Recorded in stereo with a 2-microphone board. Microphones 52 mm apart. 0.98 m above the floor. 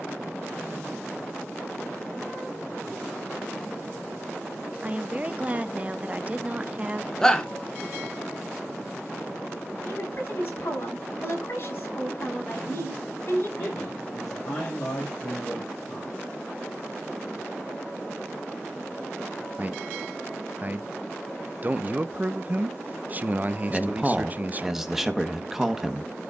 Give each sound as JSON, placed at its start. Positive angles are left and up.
{"t": 4.8, "sound": "a woman speaking", "side_deg": -25, "distance_m": 0.7}
{"t": 7.2, "sound": "a shout", "side_deg": 10, "distance_m": 0.7}
{"t": 9.8, "sound": "a woman speaking", "side_deg": 45, "distance_m": 7.5}
{"t": 13.6, "sound": "a man speaking", "side_deg": 65, "distance_m": 4.0}
{"t": 19.6, "sound": "a man speaking", "side_deg": -35, "distance_m": 0.6}
{"t": 23.7, "sound": "a man speaking", "side_deg": -5, "distance_m": 1.3}